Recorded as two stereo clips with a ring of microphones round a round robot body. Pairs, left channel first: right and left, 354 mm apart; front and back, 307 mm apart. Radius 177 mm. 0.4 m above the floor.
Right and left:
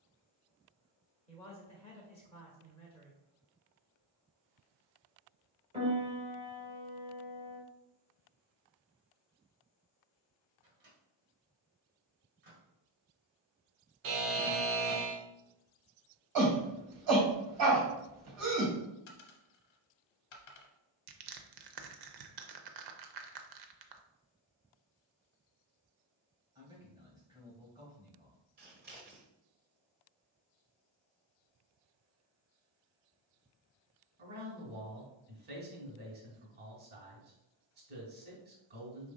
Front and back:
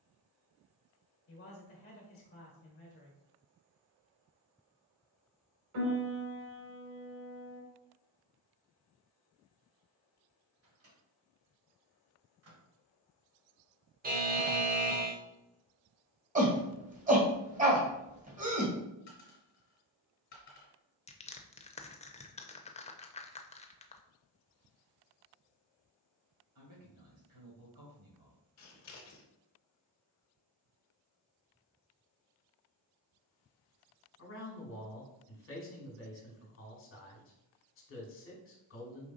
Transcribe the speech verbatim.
He was at the head of his class in rhetoric. I recognized Colonel Polkovnikov. Around the wall and facing the basin from all sides stood six golden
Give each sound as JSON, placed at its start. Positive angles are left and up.
{"t": 1.3, "sound": "a man speaking", "azimuth_deg": -15, "distance_m": 1.1}
{"t": 5.7, "sound": "a piano", "azimuth_deg": 165, "distance_m": 2.0}
{"t": 10.6, "sound": "a microwave", "azimuth_deg": 145, "distance_m": 1.9}
{"t": 14.0, "sound": "a buzzer", "azimuth_deg": 130, "distance_m": 0.9}
{"t": 16.4, "sound": "a shout", "azimuth_deg": 115, "distance_m": 2.0}
{"t": 19.1, "sound": "a dropped coin", "azimuth_deg": -65, "distance_m": 1.0}
{"t": 21.1, "sound": "crushing", "azimuth_deg": 70, "distance_m": 0.6}
{"t": 26.6, "sound": "a man speaking", "azimuth_deg": 170, "distance_m": 2.5}
{"t": 28.6, "sound": "scissors", "azimuth_deg": 30, "distance_m": 1.0}
{"t": 34.2, "sound": "a man speaking", "azimuth_deg": 35, "distance_m": 1.7}